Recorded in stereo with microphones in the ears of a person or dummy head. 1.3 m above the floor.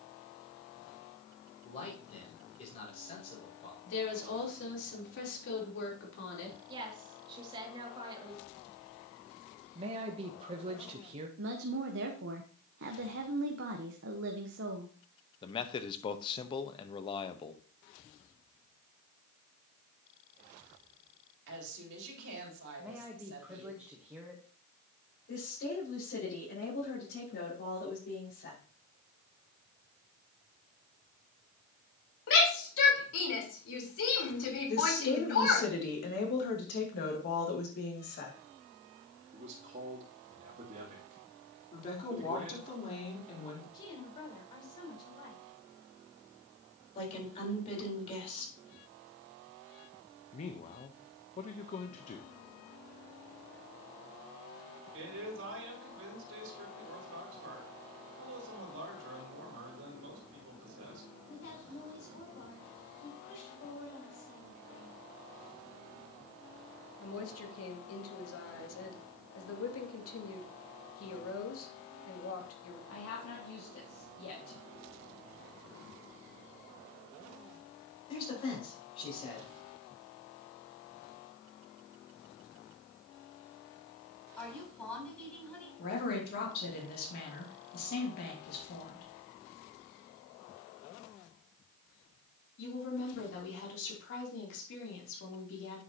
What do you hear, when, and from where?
1.6 s a man speaking: 35° left (ahead or behind), 5.5 m
3.8 s a woman speaking: 70° left (ahead or behind), 3.5 m
6.7 s a woman speaking: 30° right (ahead or behind), 2 m
9.8 s a man speaking: 35° right (ahead or behind), 0.8 m
11.4 s a woman speaking: 70° right (ahead or behind), 1.1 m
15.4 s a man speaking: 30° left (ahead or behind), 1.0 m
21.5 s a woman speaking: 70° right (ahead or behind), 3.5 m
22.8 s a man speaking: 5° right (ahead or behind), 1.1 m
25.3 s a woman speaking: 60° left (ahead or behind), 5 m
32.3 s a shout: 90° left, 4 m
34.7 s a woman speaking: 60° left (ahead or behind), 2.5 m
39.3 s a man speaking: 40° right (ahead or behind), 3 m
41.7 s a woman speaking: 35° left (ahead or behind), 3.5 m
43.7 s a woman speaking: 25° left (ahead or behind), 4 m
47.0 s a woman speaking: 35° left (ahead or behind), 4 m
50.3 s a man speaking: 35° left (ahead or behind), 0.9 m
54.9 s a man speaking: 75° right (ahead or behind), 4 m
61.3 s a woman speaking: 70° left (ahead or behind), 4 m
67.0 s a woman speaking: 80° left, 2 m
72.9 s a woman speaking: 85° left, 2 m
78.1 s a man speaking: 30° left (ahead or behind), 6 m
84.4 s a woman speaking: 10° left (ahead or behind), 7 m
85.8 s a man speaking: 55° left (ahead or behind), 2.5 m
92.6 s a woman speaking: 70° left (ahead or behind), 3 m